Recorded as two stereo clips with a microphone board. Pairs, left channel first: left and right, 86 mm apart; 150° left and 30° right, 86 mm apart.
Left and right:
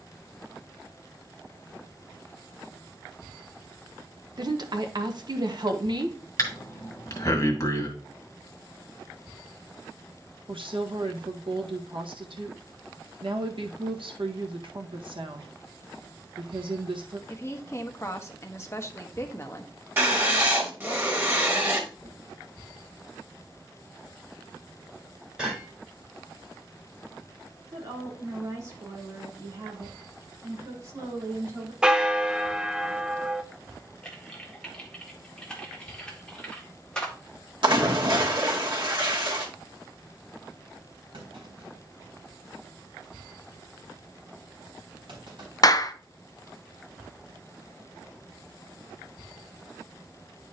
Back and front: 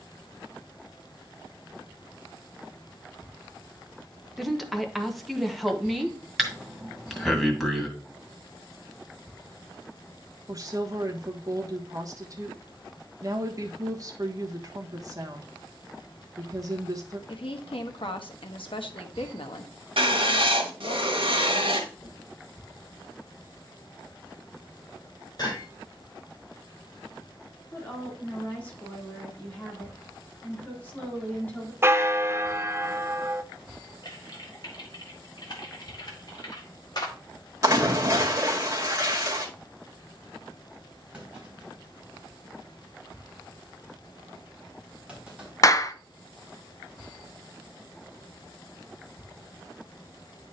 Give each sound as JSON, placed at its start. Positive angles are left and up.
{"t": 4.4, "sound": "a woman speaking", "azimuth_deg": -120, "distance_m": 1.0}
{"t": 6.4, "sound": "breathing", "azimuth_deg": 60, "distance_m": 1.7}
{"t": 10.5, "sound": "a woman speaking", "azimuth_deg": -80, "distance_m": 1.4}
{"t": 17.3, "sound": "a woman speaking", "azimuth_deg": 150, "distance_m": 1.1}
{"t": 20.0, "sound": "writing", "azimuth_deg": -25, "distance_m": 1.4}
{"t": 22.0, "sound": "knocking", "azimuth_deg": -170, "distance_m": 3.5}
{"t": 27.7, "sound": "a woman speaking", "azimuth_deg": -140, "distance_m": 3.0}
{"t": 31.8, "sound": "a bell", "azimuth_deg": -20, "distance_m": 0.5}
{"t": 34.0, "sound": "typing on a keyboard", "azimuth_deg": 165, "distance_m": 1.6}
{"t": 37.6, "sound": "a splash", "azimuth_deg": -80, "distance_m": 2.0}
{"t": 41.1, "sound": "a clunk", "azimuth_deg": -110, "distance_m": 3.5}
{"t": 45.6, "sound": "a clap", "azimuth_deg": 115, "distance_m": 0.5}